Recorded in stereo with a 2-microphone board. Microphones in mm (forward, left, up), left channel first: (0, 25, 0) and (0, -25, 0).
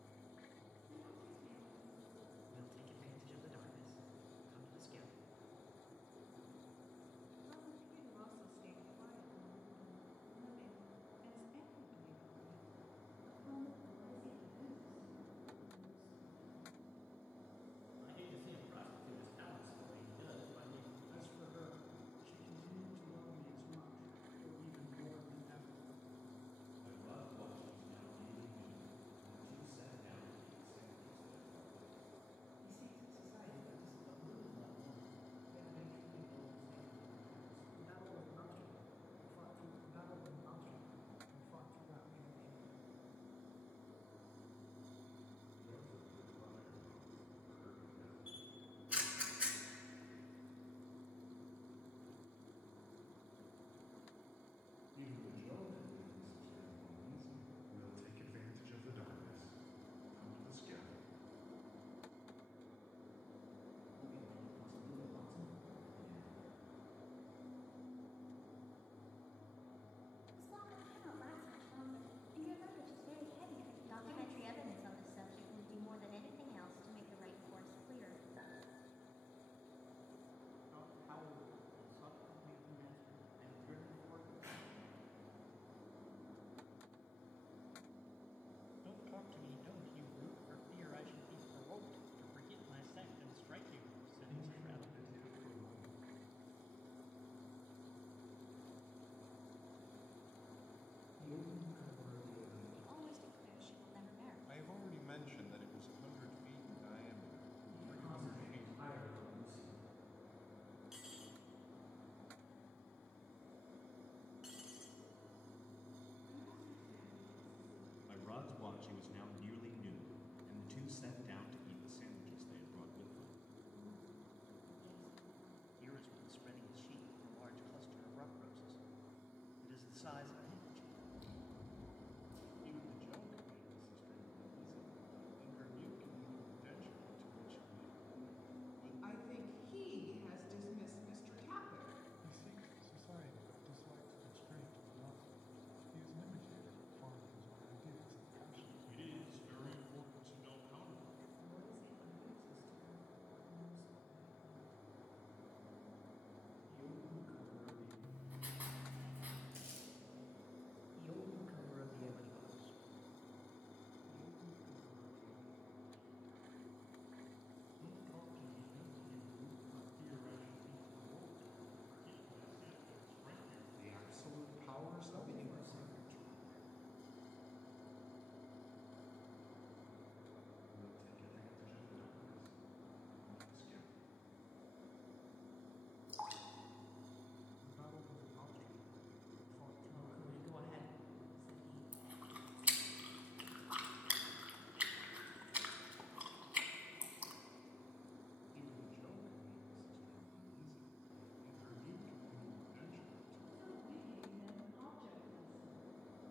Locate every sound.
0.9 s a woman speaking: 35° right (ahead or behind), 3 m; by 2.4 s 15° right (ahead or behind), 2.5 m
2.5 s a man speaking: 20° right (ahead or behind), 2.5 m
7.5 s a woman speaking: 15° right (ahead or behind), 2 m
13.8 s a woman speaking: 30° right (ahead or behind), 2 m
18.0 s a man speaking: 50° right (ahead or behind), 3.5 m
21.1 s a man speaking: 5° right (ahead or behind), 3 m
26.8 s a man speaking: 55° right (ahead or behind), 5.5 m
32.6 s a man speaking: 75° right (ahead or behind), 4.5 m
34.0 s a man speaking: 30° right (ahead or behind), 5 m
37.8 s a man speaking: 45° left (ahead or behind), 2.5 m
39.8 s a man speaking: 35° right (ahead or behind), 2.5 m
45.6 s a man speaking: 15° left (ahead or behind), 5.5 m
48.3 s a camera shutter: 30° right (ahead or behind), 2.5 m
55.0 s a man speaking: 75° right (ahead or behind), 4 m
57.7 s a man speaking: 60° right (ahead or behind), 3.5 m
64.0 s a man speaking: 65° right (ahead or behind), 5.5 m
70.4 s a woman speaking: 5° right (ahead or behind), 1.4 m
73.9 s a woman speaking: 20° left (ahead or behind), 1.9 m
78.4 s a clink: 70° right (ahead or behind), 4 m
80.7 s a man speaking: 50° right (ahead or behind), 2.5 m
84.4 s a clap: 70° right (ahead or behind), 3.5 m
88.8 s a man speaking: 20° right (ahead or behind), 1.2 m
94.2 s a man speaking: 35° right (ahead or behind), 1.7 m
101.2 s a man speaking: 5° right (ahead or behind), 2.5 m
102.7 s a woman speaking: 15° right (ahead or behind), 1.3 m
104.5 s a man speaking: 15° left (ahead or behind), 1.0 m
107.7 s a man speaking: 60° right (ahead or behind), 2.5 m
110.9 s cutlery clinking: 10° right (ahead or behind), 1.6 m
116.3 s a woman speaking: 25° right (ahead or behind), 3 m
118.1 s a man speaking: 20° left (ahead or behind), 1.5 m
123.6 s a woman speaking: 55° right (ahead or behind), 2 m
125.8 s a man speaking: 10° left (ahead or behind), 1.1 m
131.0 s chewing: 40° right (ahead or behind), 3.5 m
132.6 s a man speaking: 15° left (ahead or behind), 1.4 m
139.0 s a woman speaking: 5° left (ahead or behind), 2 m
142.2 s a man speaking: 25° right (ahead or behind), 1.2 m
148.9 s a man speaking: 10° right (ahead or behind), 2 m
151.4 s a woman speaking: 60° right (ahead or behind), 2.5 m
156.7 s a man speaking: 10° left (ahead or behind), 3.5 m
158.0 s writing: 35° right (ahead or behind), 2 m
159.5 s crumpling: 50° right (ahead or behind), 3.5 m
161.0 s a man speaking: 10° right (ahead or behind), 2.5 m
164.1 s a man speaking: 30° right (ahead or behind), 1.2 m
167.8 s a man speaking: 25° right (ahead or behind), 1.6 m
173.8 s a man speaking: 15° right (ahead or behind), 2.5 m
175.1 s a man speaking: 45° right (ahead or behind), 2 m
180.7 s a man speaking: 25° left (ahead or behind), 1.8 m
186.1 s dripping: 35° right (ahead or behind), 1.7 m
187.6 s a man speaking: 5° left (ahead or behind), 1.8 m
189.9 s a woman speaking: 15° left (ahead or behind), 3 m
191.9 s chewing: 30° right (ahead or behind), 1.4 m
198.5 s a man speaking: centre (ahead or behind), 2.5 m
203.6 s a woman speaking: 30° right (ahead or behind), 2.5 m